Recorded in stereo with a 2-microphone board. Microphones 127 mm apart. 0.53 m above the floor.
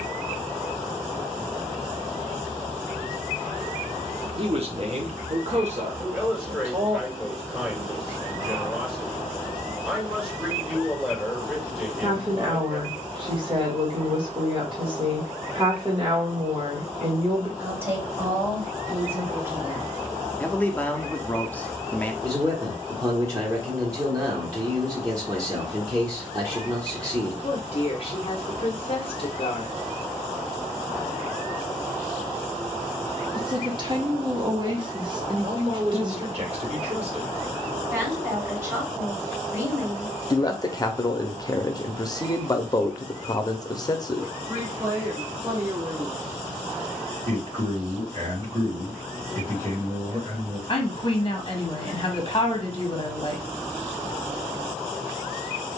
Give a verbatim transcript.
He was named Hokosa to illustrate Kaiko's kindness and generosity. I must read you a letter written to him. Half an hour, she said, looking wistfully up to sea. Half an hour more, and you'll be... I'll take all these and working heavily bound with ropes. The man is a weapon, upon which I reckon until now to use against myself in case I should not succeed. Oh dear, she has the princess to guard. It's like a tiny little oasis in almost Mister Jex to be trusted. Roundabout Chocolate, really? He left the capital in a carriage and proceeded by boat to the province of Setsu. Free play and plenty of room. It grew and grew. It became more and more. I'm queen now anyway, and have the power to do what I like.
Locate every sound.
4.4 s a man speaking: 45° right (ahead or behind), 0.8 m; by 7.0 s 55° right (ahead or behind), 2 m
6.0 s a man speaking: 5° right (ahead or behind), 3.5 m
12.0 s a woman speaking: 40° right (ahead or behind), 1.6 m
17.6 s a woman speaking: 20° right (ahead or behind), 2.5 m
20.4 s a man speaking: 10° left (ahead or behind), 0.7 m
22.2 s a man speaking: 30° right (ahead or behind), 1.2 m
27.4 s a woman speaking: 45° left (ahead or behind), 1.4 m
33.3 s a woman speaking: 35° right (ahead or behind), 1.1 m
35.4 s a man speaking: 50° right (ahead or behind), 1.8 m
37.9 s a woman speaking: 20° right (ahead or behind), 3.5 m
40.3 s a man speaking: 30° left (ahead or behind), 0.7 m
44.5 s a woman speaking: 25° right (ahead or behind), 1.1 m
47.3 s a man speaking: 35° right (ahead or behind), 2 m
50.7 s a woman speaking: 40° left (ahead or behind), 1.3 m